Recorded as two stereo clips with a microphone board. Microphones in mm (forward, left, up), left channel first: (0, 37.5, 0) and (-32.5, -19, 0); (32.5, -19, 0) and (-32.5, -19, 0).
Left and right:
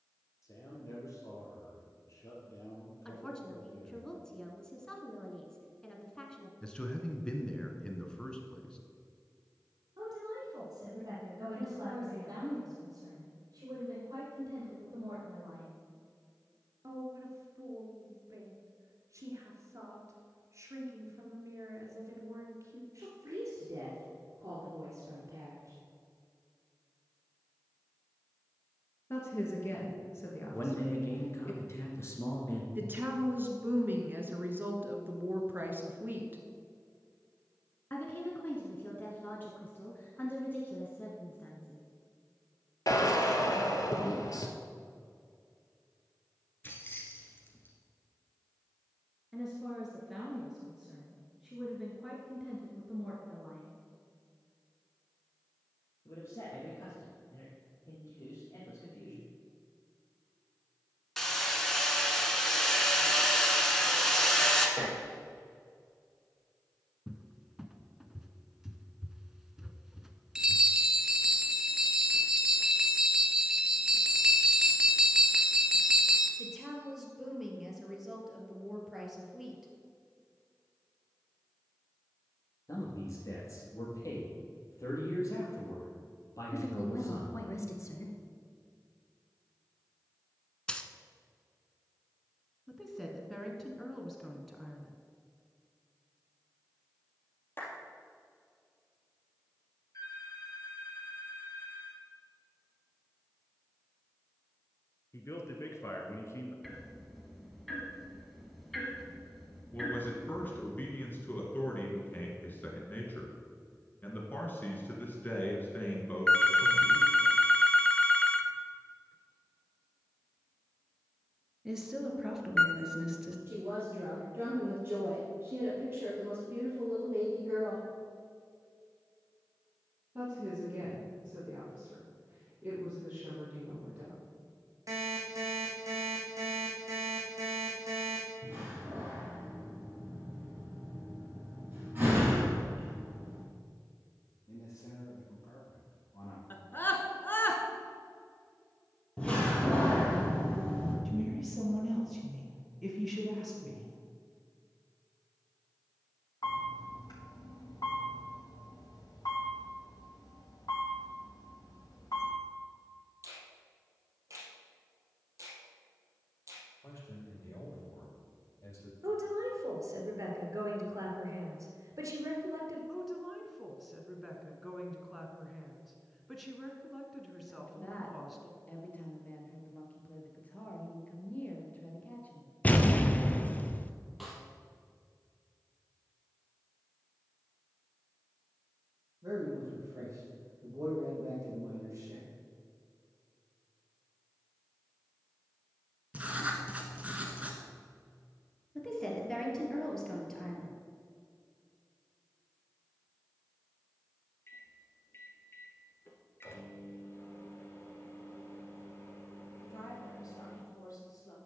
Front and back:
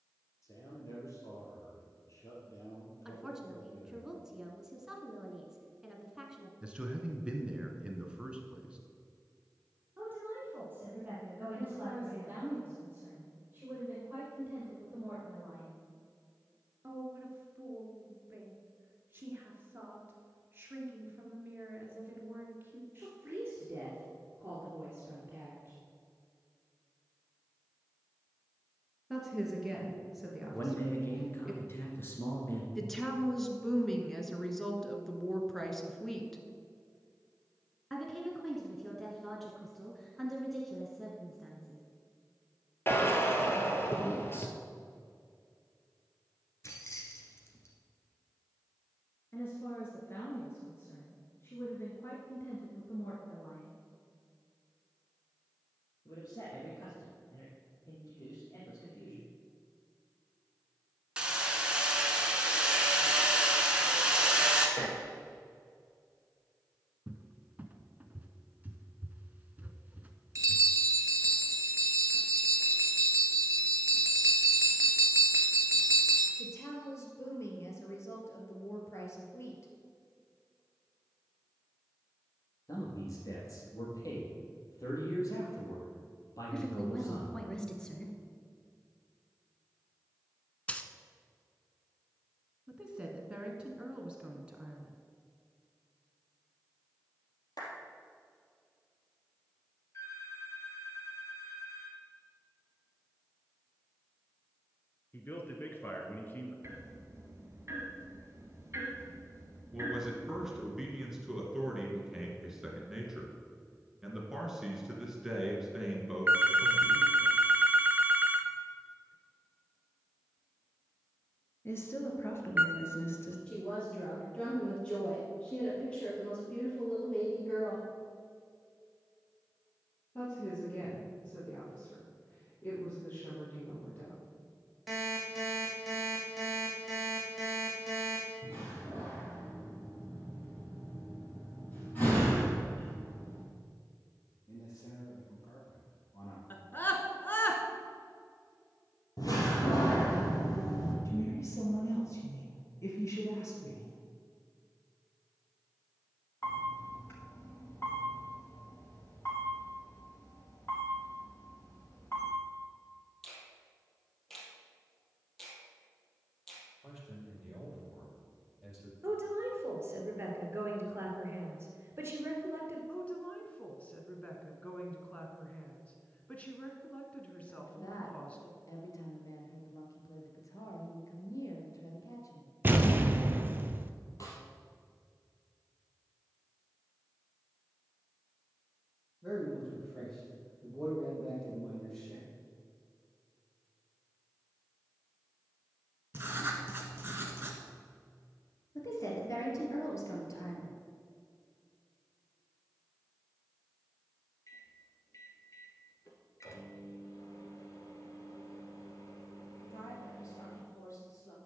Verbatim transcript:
Sam never saw her and shut down the call Unfortunately, altogether. Trabultio was himself a Milanese and of the faction of. As to having been there in the first place. "Oh, delightful," said Rebecca, going as far as the family was concerned. She would have been quite contented with the Morton alliance. Oh, what a fool you've been!" she half sobbed, shrinking from the mirror as if it were an accused. "She'll freeze to death," called the voice from the carriage. "That's his again," said the One officer. may again come It, and tap the small men. the town is booming as a result of the war price of wheat. I became acquainted with your dead lodger, Crystal, under ridiculous circumstances. And as far as the family was concerned, she would have been quite contented with the Morton alliance. It would upset every custom, and it introduced endless confusion. The town was booming as a result of the war price of wheat. Some of these debts were paid thirty years afterward by his Perfectly noble well, son. Quite rested, sir. But they said that Barrington Erle was going to Ireland. He built a big fire when he came. What was at first obedience to authority became a second nature, and the Parsis to this day abstain both from eating. It's still a profitable business to. She was drunk, drunk with joy. She had a picture of the most beautiful little baby girl. "That's his again," said the officer. It was the Shevardino widow. In the center of the compartment on a. To marry someone else, you mean? If you should ask me. Question in the old form. Answered. "Oh, delightful," said Rebecca, going to clap her hands. But she recollected. "Oh, delightful," said Rebecca, going to clap her hands. But she recollected herself After and that, paused. Every time the man heard the monkey play the guitar, he would come near and try to catch him. Mary was refreshed. The boy ran back to the miner's shack. But they said that Barrington Erle was going to Ireland." The driver was starting the horse slow.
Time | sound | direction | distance
0.4 | a man speaking | 30° left | 4 m
3.0 | a woman speaking | 115° left | 1.4 m
6.6 | a man speaking | 125° left | 1.3 m
10.0 | a woman speaking | 120° right | 3.5 m
11.5 | a woman speaking | 110° right | 4 m
16.8 | a woman speaking | 130° right | 2 m
22.9 | a woman speaking | 125° right | 2.5 m
29.1 | a woman speaking | 95° left | 2.5 m
30.5 | a man speaking | 35° left | 2 m
32.8 | a woman speaking | 85° right | 1.3 m
37.9 | a woman speaking | 90° left | 1.3 m
42.9 | a drill | 50° left | 1.2 m
46.6 | keys jangling | 15° left | 1.6 m
49.3 | a woman speaking | 40° right | 1.6 m
56.0 | a man speaking | 30° left | 2.5 m
61.2 | hammering | 135° left | 1.3 m
64.8 | dishes clattering | 55° right | 3.5 m
67.1 | a cupboard door | 165° left | 0.8 m
70.3 | a bell | 160° left | 1.3 m
76.4 | a woman speaking | 35° right | 2 m
82.7 | a man speaking | 25° left | 3.5 m
86.5 | a woman speaking | 75° left | 1.6 m
90.7 | a dropped coin | 10° left | 0.6 m
92.7 | a woman speaking | 145° left | 1.2 m
97.6 | a clap | 5° left | 3 m
99.9 | a phone ringing | 40° left | 2.5 m
105.1 | a man speaking | 45° left | 1.5 m
106.6 | ticking | 145° left | 2.5 m
109.7 | a man speaking | 105° left | 2 m
116.3 | a phone ringing | 130° left | 0.8 m
121.7 | a woman speaking | 40° right | 1.8 m
123.5 | a woman speaking | 70° right | 3 m
130.2 | a woman speaking | 60° right | 4.5 m
134.9 | an alarm clock | 90° right | 3.5 m
138.4 | a door slam | 60° right | 3.5 m
144.5 | a man speaking | 35° left | 3.5 m
146.5 | a scream | 30° left | 1.4 m
149.2 | a door slam | 15° right | 3 m
151.1 | a woman speaking | 35° right | 3.5 m
156.4 | a camera shutter | 50° left | 4 m
163.2 | a finger snap | 85° right | 3 m
166.8 | a man speaking | 95° left | 4 m
169.0 | a woman speaking | 135° right | 2 m
172.9 | a woman speaking | 30° right | 1.6 m
177.5 | a woman speaking | 5° right | 1.9 m
182.6 | an explosion | 125° left | 0.6 m
184.2 | a snare drum | 35° right | 2 m
189.2 | a man speaking | 80° right | 4.5 m
196.1 | writing | 170° right | 1.4 m
198.8 | a woman speaking | 25° right | 3 m
204.5 | a microwave | 15° left | 1.7 m
209.6 | a woman speaking | 35° left | 3.5 m